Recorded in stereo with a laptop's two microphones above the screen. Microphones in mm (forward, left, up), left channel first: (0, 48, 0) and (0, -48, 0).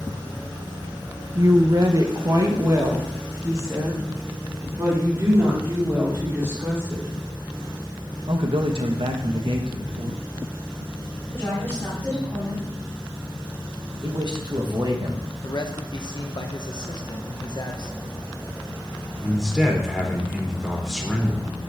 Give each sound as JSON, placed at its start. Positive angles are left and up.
{"t": 1.4, "sound": "a woman speaking", "side_deg": -45, "distance_m": 0.7}
{"t": 8.3, "sound": "a man speaking", "side_deg": -70, "distance_m": 1.0}
{"t": 11.3, "sound": "a woman speaking", "side_deg": 30, "distance_m": 3.5}
{"t": 14.0, "sound": "a man speaking", "side_deg": -50, "distance_m": 1.1}
{"t": 15.4, "sound": "a man speaking", "side_deg": 50, "distance_m": 1.1}
{"t": 19.2, "sound": "a man speaking", "side_deg": -5, "distance_m": 2.5}